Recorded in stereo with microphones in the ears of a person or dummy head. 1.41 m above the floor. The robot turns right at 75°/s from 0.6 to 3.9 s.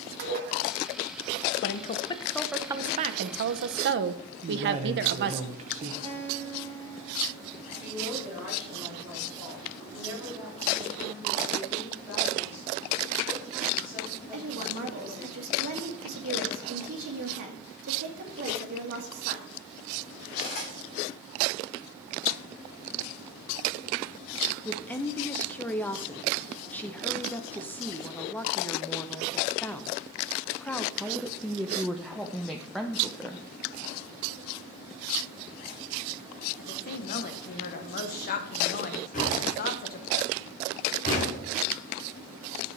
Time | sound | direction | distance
0.2 | dishes clattering | 60° right (ahead or behind) | 1.3 m
1.6 | a woman speaking | 120° left | 0.8 m
4.4 | a man speaking | 40° right (ahead or behind) | 1.2 m
6.0 | a guitar | 30° right (ahead or behind) | 3.5 m
7.8 | a woman speaking | 15° right (ahead or behind) | 6 m
14.3 | a woman speaking | 55° right (ahead or behind) | 2.0 m
20.3 | cutlery clinking | 55° left (ahead or behind) | 3 m
24.6 | a woman speaking | 10° left (ahead or behind) | 0.7 m
31.0 | a woman speaking | centre (ahead or behind) | 0.7 m
36.6 | a woman speaking | 45° left (ahead or behind) | 1.3 m
39.1 | knocking | 45° left (ahead or behind) | 4 m